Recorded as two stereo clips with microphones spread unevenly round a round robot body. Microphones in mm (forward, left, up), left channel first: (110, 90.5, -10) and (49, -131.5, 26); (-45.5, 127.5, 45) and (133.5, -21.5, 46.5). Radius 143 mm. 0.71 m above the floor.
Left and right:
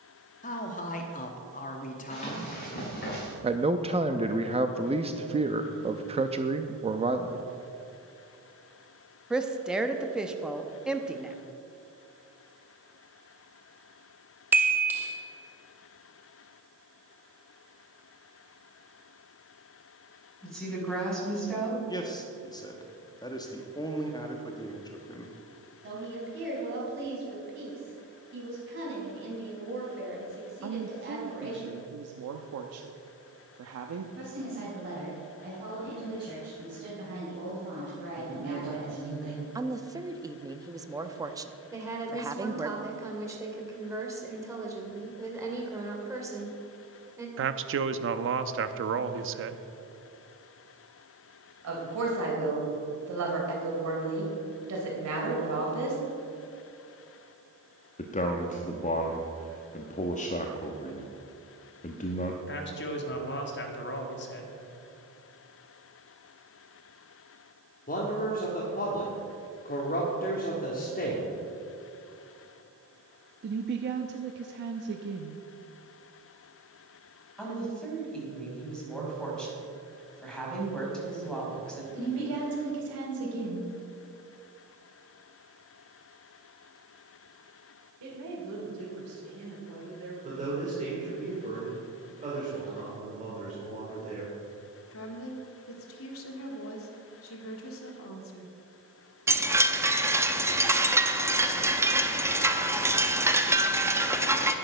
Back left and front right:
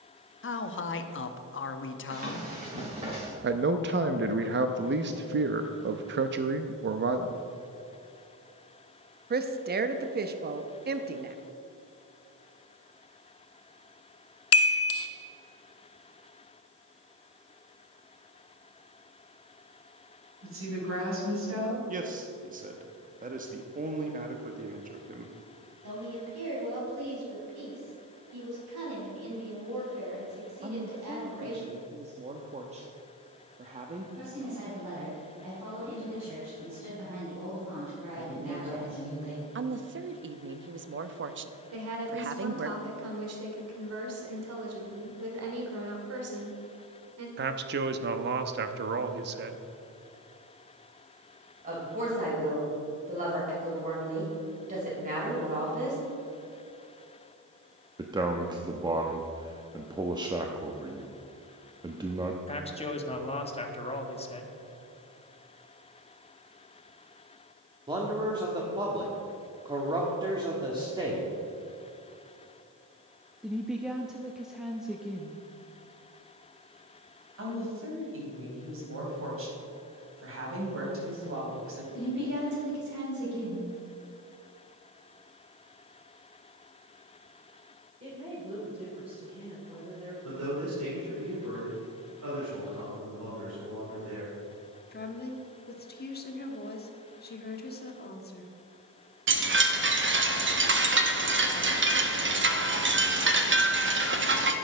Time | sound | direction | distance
0.4 | a man speaking | 120° left | 1.0 m
2.1 | running footsteps | 10° left | 4 m
3.4 | a man speaking | 40° right | 0.6 m
9.3 | a woman speaking | 10° right | 0.8 m
14.5 | a chime | 170° left | 0.5 m
20.4 | a woman speaking | 10° right | 5 m
21.9 | a man speaking | 10° left | 1.0 m
25.8 | a woman speaking | 70° right | 5 m
30.6 | a woman speaking | 100° right | 0.8 m
34.1 | a woman speaking | 60° right | 4.5 m
38.1 | a woman speaking | 105° right | 2.5 m
39.5 | a woman speaking | 25° right | 0.9 m
41.7 | a woman speaking | 25° right | 2 m
47.4 | a man speaking | 75° right | 0.7 m
51.6 | a woman speaking | 100° right | 4 m
58.0 | a man speaking | 30° left | 0.9 m
62.5 | a man speaking | 80° left | 1.6 m
67.9 | a man speaking | 30° left | 1.7 m
73.4 | a woman speaking | 125° right | 0.7 m
77.4 | a woman speaking | 10° right | 4.5 m
81.9 | a woman speaking | 90° right | 4 m
88.0 | a woman speaking | 105° right | 3 m
90.2 | a man speaking | 45° right | 3.5 m
94.9 | a woman speaking | 95° left | 1.5 m
99.3 | a chime | 20° right | 0.9 m